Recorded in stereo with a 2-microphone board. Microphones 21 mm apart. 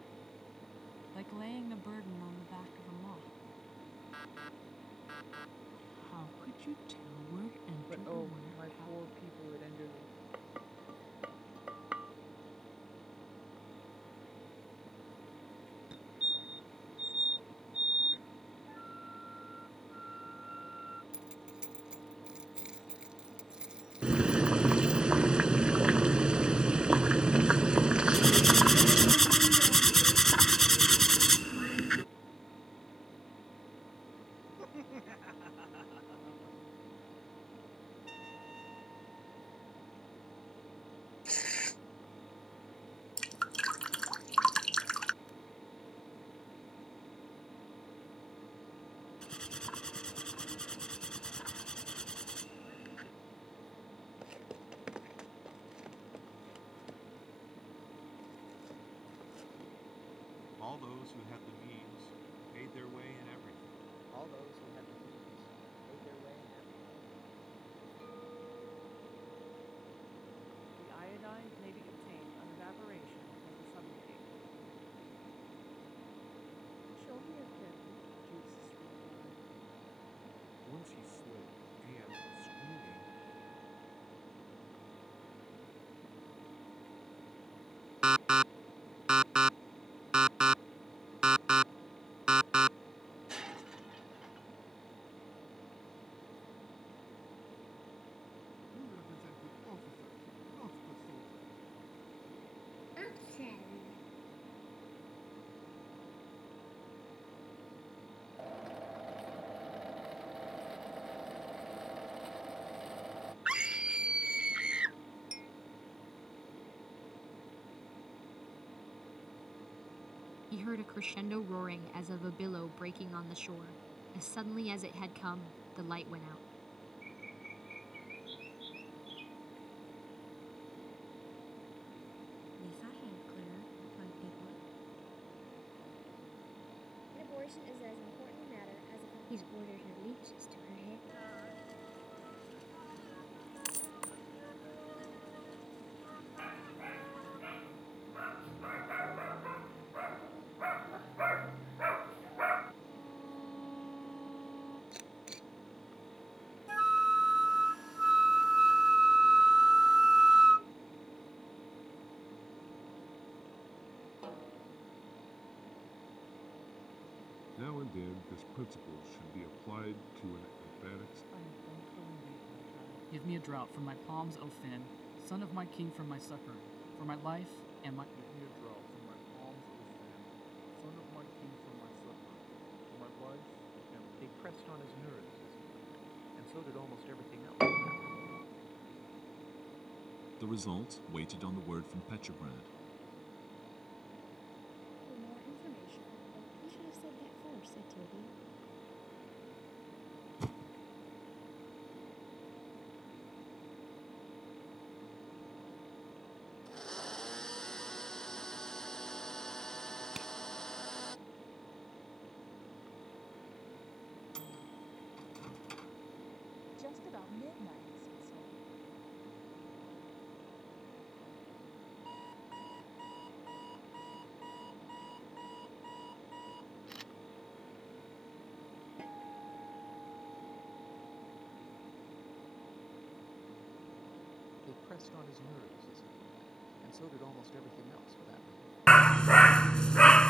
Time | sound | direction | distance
1.1 | a woman speaking | 20° left (ahead or behind) | ?
4.1 | an alarm | 5° left (ahead or behind) | ?
5.8 | a woman speaking | 25° left (ahead or behind) | ?
7.9 | a woman speaking | 60° right (ahead or behind) | ?
10.3 | dishes clattering | 80° right | ?
15.9 | a fire alarm | 50° right (ahead or behind) | ?
18.7 | a flute | 15° right (ahead or behind) | ?
21.1 | keys jangling | 50° right (ahead or behind) | ?
24.0 | boiling | 60° right (ahead or behind) | ?
28.1 | cutlery clinking | 20° left (ahead or behind) | ?
34.6 | laughter | 60° right (ahead or behind) | ?
38.1 | a trumpet | 25° right (ahead or behind) | ?
41.2 | tearing paper | 75° left (ahead or behind) | ?
43.2 | dripping | 35° left (ahead or behind) | ?
49.2 | cutlery clinking | 45° left (ahead or behind) | ?
54.2 | footsteps | 50° right (ahead or behind) | ?
60.6 | a man speaking | 25° left (ahead or behind) | ?
64.1 | a man speaking | 15° right (ahead or behind) | ?
68.0 | a clink | centre (ahead or behind) | ?
70.8 | a woman speaking | 30° right (ahead or behind) | ?
77.0 | a woman speaking | 35° right (ahead or behind) | ?
80.7 | a man speaking | 10° right (ahead or behind) | ?
82.1 | a trumpet | 85° right | ?
88.0 | an alarm | 45° right (ahead or behind) | ?
93.3 | breaking glass | 30° right (ahead or behind) | ?
98.7 | a man speaking | 20° left (ahead or behind) | ?
103.0 | a child speaking | 70° left (ahead or behind) | ?
108.4 | a drill | 20° right (ahead or behind) | ?
113.5 | a scream | 60° right (ahead or behind) | ?
115.3 | a clink | 45° right (ahead or behind) | ?
120.5 | a woman speaking | 35° right (ahead or behind) | ?
127.0 | a bird | 5° left (ahead or behind) | ?
132.6 | a woman speaking | 45° left (ahead or behind) | ?
137.1 | a woman speaking | 20° right (ahead or behind) | ?
139.3 | a woman speaking | 65° right (ahead or behind) | ?
141.1 | a dropped coin | 15° left (ahead or behind) | ?
146.4 | a dog barking | 85° right | ?
152.8 | a violin | 50° left (ahead or behind) | ?
154.9 | a camera shutter | 45° right (ahead or behind) | ?
156.7 | a flute | 20° right (ahead or behind) | ?
164.2 | a snare drum | 65° right (ahead or behind) | ?
167.6 | a man speaking | 10° left (ahead or behind) | ?
171.3 | a woman speaking | 30° right (ahead or behind) | ?
173.1 | a man speaking | 15° right (ahead or behind) | ?
178.2 | a man speaking | 45° right (ahead or behind) | ?
184.2 | a woman speaking | 55° right (ahead or behind) | ?
187.6 | a piano | 15° right (ahead or behind) | ?
190.4 | a man speaking | 5° left (ahead or behind) | ?
195.1 | a woman speaking | 5° left (ahead or behind) | ?
196.6 | a woman speaking | 15° right (ahead or behind) | ?
200.4 | a whoosh | 10° right (ahead or behind) | ?
206.7 | a blender | 30° left (ahead or behind) | ?
210.2 | a clap | 25° right (ahead or behind) | ?
214.3 | a microwave | 40° left (ahead or behind) | ?
216.8 | a woman speaking | 20° right (ahead or behind) | ?
222.1 | an alarm clock | 10° left (ahead or behind) | ?
226.9 | a camera shutter | 20° left (ahead or behind) | ?
229.0 | a guitar | 70° right (ahead or behind) | ?
234.7 | a woman speaking | 35° left (ahead or behind) | ?
238.9 | a dog barking | 55° left (ahead or behind) | ?